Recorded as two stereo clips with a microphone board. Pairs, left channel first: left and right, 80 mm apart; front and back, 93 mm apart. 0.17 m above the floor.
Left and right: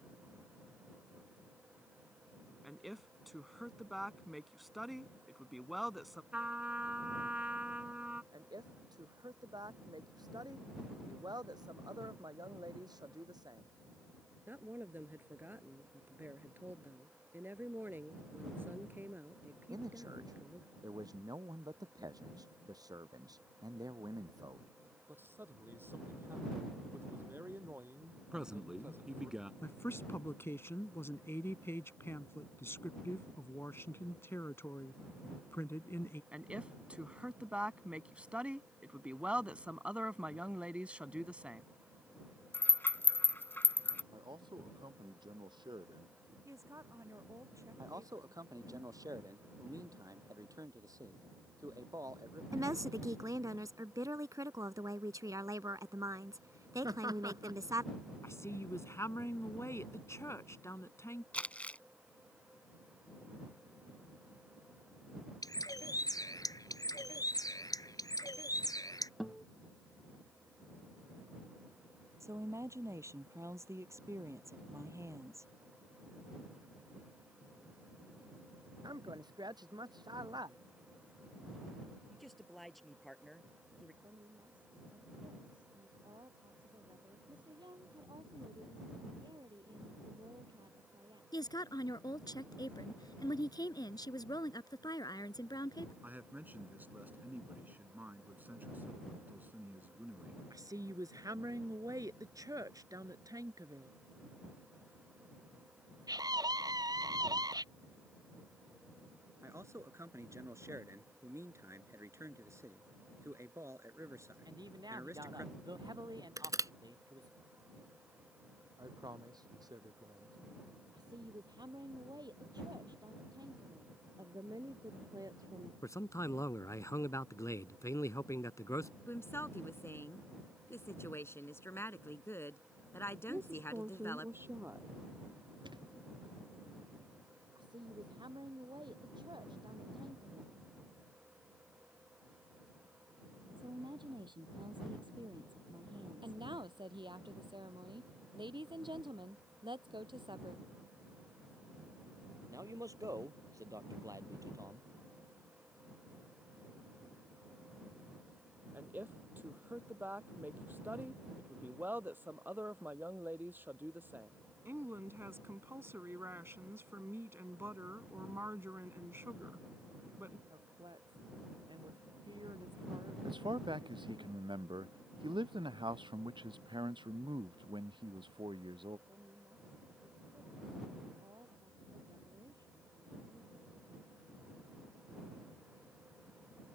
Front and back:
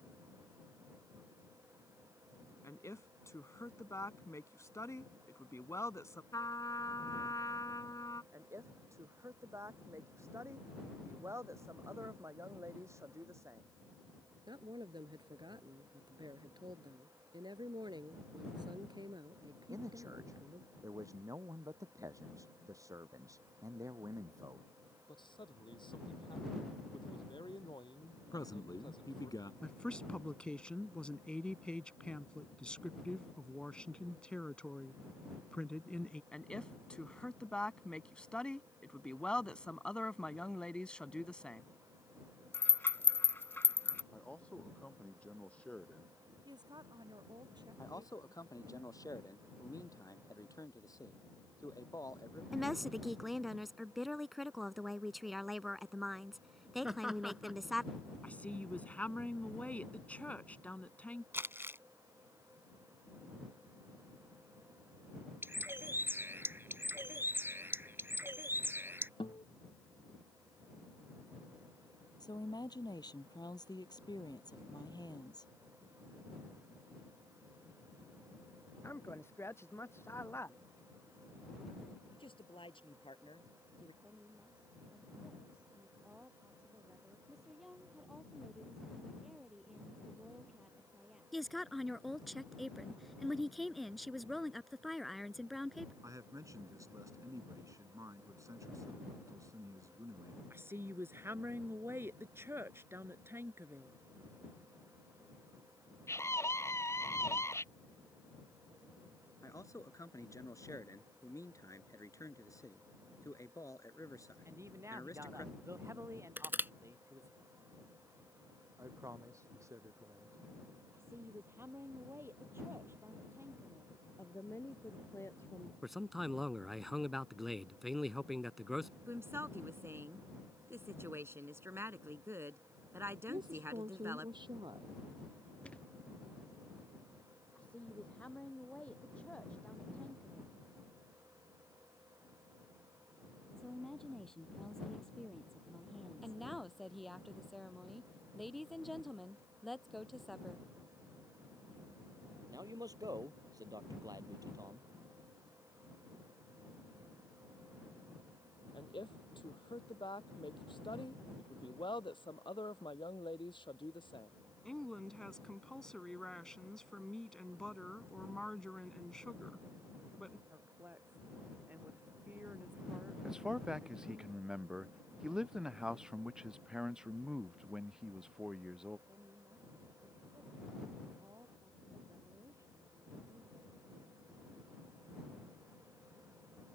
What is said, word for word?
And if to hurt the back make you study, it would be well that some And if to hurt the back make you study, it would be well that some other of my young ladies shall do the same. Not one of them had forgotten what the bear had told them, and every morning when the sun came out, they peeped in the church. There was no one but the peasants, the servants, and their womenfolk. But suddenly something happened, which was very annoying. Presently, he began. My first publication was an eighty-page pamphlet descriptive of Washington Territory, printed in eight. And if to hurt the back make you study, it would be well that some other of my young ladies shall do the same. I also accompanied General Sheridan. He has got on your old check. I also accompanied General Sheridan, who meantime had returned to the city, to a ball at River. And most of the geek landowners are bitterly critical of the way we treat our labor at the mines. They claim we make them decide. I see you was hammering away at the church down at Tank. So imagination crowns the experience at my hands. I'm going to scratch as much as I like. Just oblige me, partner. You recall me? He has got on your old checked apron, and when he came in, she was rolling up the fire irons in brown paper. I have mentioned this lest anybody should mind what Sanchez Dulcinea's Gunaway. I see you was hammering away at the church down at Tankerville. I also accompanied General Sheridan, who meantime had returned to the city, to a ball at Riverside. And even now, aristocrat go heavily and awkwardly to his. I promise, said at last. I see you was hammering away at the church down at Tankerville. Of the many good plants from. For some time longer, I hung about the glade, vainly hoping that the gross. To himself, he was saying, "This situation is dramatically good, but I don't see how to develop." I see you was hammering away at the church down at Tankerville. So imagination tells the experience of my hands. And now, said he after the ceremony, ladies and gentlemen, let's go to supper. Now you must go, said Doctor Gladly to Tom. And if to hurt the back make you study, it would be well that some other of my young ladies shall do the same. England has compulsory rations for meat and butter or margarine and sugar, but perplexed and with fear in his heart. As far back as he can remember, he lived in a house from which his parents removed when he was four years old.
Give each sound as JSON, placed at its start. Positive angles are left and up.
{"t": 2.6, "sound": "a woman speaking", "azimuth_deg": 0}
{"t": 6.3, "sound": "a trumpet", "azimuth_deg": -25}
{"t": 8.3, "sound": "a woman speaking", "azimuth_deg": -120}
{"t": 14.5, "sound": "a woman speaking", "azimuth_deg": -150}
{"t": 19.7, "sound": "a man speaking", "azimuth_deg": -125}
{"t": 25.1, "sound": "a man speaking", "azimuth_deg": -30}
{"t": 28.3, "sound": "a man speaking", "azimuth_deg": -10}
{"t": 29.6, "sound": "a woman speaking", "azimuth_deg": 70}
{"t": 36.3, "sound": "a woman speaking", "azimuth_deg": -55}
{"t": 42.5, "sound": "a rattle", "azimuth_deg": 50}
{"t": 44.1, "sound": "a man speaking", "azimuth_deg": -75}
{"t": 46.5, "sound": "a woman speaking", "azimuth_deg": -140}
{"t": 47.8, "sound": "a man speaking", "azimuth_deg": -50}
{"t": 52.5, "sound": "a woman speaking", "azimuth_deg": -90}
{"t": 56.8, "sound": "laughter", "azimuth_deg": -95}
{"t": 58.2, "sound": "a woman speaking", "azimuth_deg": 65}
{"t": 61.3, "sound": "crumpling", "azimuth_deg": 145}
{"t": 65.4, "sound": "a bird", "azimuth_deg": 120}
{"t": 69.2, "sound": "a guitar", "azimuth_deg": 0}
{"t": 72.2, "sound": "a woman speaking", "azimuth_deg": -40}
{"t": 78.8, "sound": "a man speaking", "azimuth_deg": -60}
{"t": 82.1, "sound": "a man speaking", "azimuth_deg": 0}
{"t": 84.0, "sound": "a woman speaking", "azimuth_deg": -100}
{"t": 87.3, "sound": "a woman speaking", "azimuth_deg": -95}
{"t": 91.3, "sound": "a woman speaking", "azimuth_deg": 90}
{"t": 96.0, "sound": "a man speaking", "azimuth_deg": -145}
{"t": 100.5, "sound": "a woman speaking", "azimuth_deg": -120}
{"t": 106.1, "sound": "a scream", "azimuth_deg": -60}
{"t": 109.4, "sound": "a man speaking", "azimuth_deg": -45}
{"t": 114.5, "sound": "a man speaking", "azimuth_deg": -120}
{"t": 116.4, "sound": "crushing", "azimuth_deg": -120}
{"t": 118.8, "sound": "a man speaking", "azimuth_deg": -125}
{"t": 120.9, "sound": "a woman speaking", "azimuth_deg": -115}
{"t": 124.2, "sound": "a woman speaking", "azimuth_deg": -55}
{"t": 125.8, "sound": "a man speaking", "azimuth_deg": 95}
{"t": 129.1, "sound": "a woman speaking", "azimuth_deg": 130}
{"t": 133.3, "sound": "a woman speaking", "azimuth_deg": -150}
{"t": 135.6, "sound": "a thud", "azimuth_deg": -75}
{"t": 137.6, "sound": "a woman speaking", "azimuth_deg": -75}
{"t": 143.6, "sound": "a woman speaking", "azimuth_deg": -85}
{"t": 146.2, "sound": "a woman speaking", "azimuth_deg": -90}
{"t": 152.5, "sound": "a man speaking", "azimuth_deg": -135}
{"t": 158.7, "sound": "a woman speaking", "azimuth_deg": -25}
{"t": 164.7, "sound": "a woman speaking", "azimuth_deg": -75}
{"t": 170.5, "sound": "a woman speaking", "azimuth_deg": -110}
{"t": 173.2, "sound": "a man speaking", "azimuth_deg": -95}
{"t": 179.1, "sound": "a woman speaking", "azimuth_deg": -125}